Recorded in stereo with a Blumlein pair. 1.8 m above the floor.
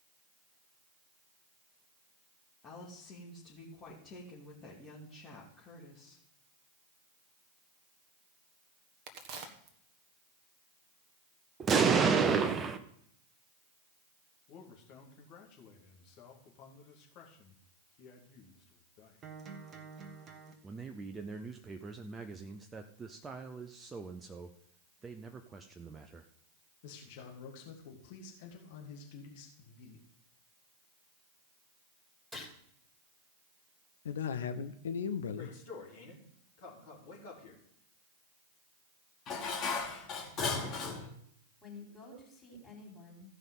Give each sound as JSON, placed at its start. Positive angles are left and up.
{"t": 2.6, "sound": "a woman speaking", "azimuth_deg": 25, "distance_m": 2.5}
{"t": 9.1, "sound": "a crack", "azimuth_deg": -40, "distance_m": 1.4}
{"t": 11.6, "sound": "an explosion", "azimuth_deg": -20, "distance_m": 0.9}
{"t": 14.5, "sound": "a man speaking", "azimuth_deg": 40, "distance_m": 2.5}
{"t": 19.2, "sound": "a guitar", "azimuth_deg": -25, "distance_m": 1.3}
{"t": 20.6, "sound": "a man speaking", "azimuth_deg": -15, "distance_m": 0.7}
{"t": 26.8, "sound": "a man speaking", "azimuth_deg": 50, "distance_m": 1.9}
{"t": 32.3, "sound": "a gunshot", "azimuth_deg": 0, "distance_m": 3.5}
{"t": 34.0, "sound": "a man speaking", "azimuth_deg": 60, "distance_m": 0.8}
{"t": 35.4, "sound": "a man speaking", "azimuth_deg": 55, "distance_m": 3.5}
{"t": 39.3, "sound": "dishes clattering", "azimuth_deg": 30, "distance_m": 2.5}
{"t": 41.6, "sound": "a woman speaking", "azimuth_deg": 10, "distance_m": 4.0}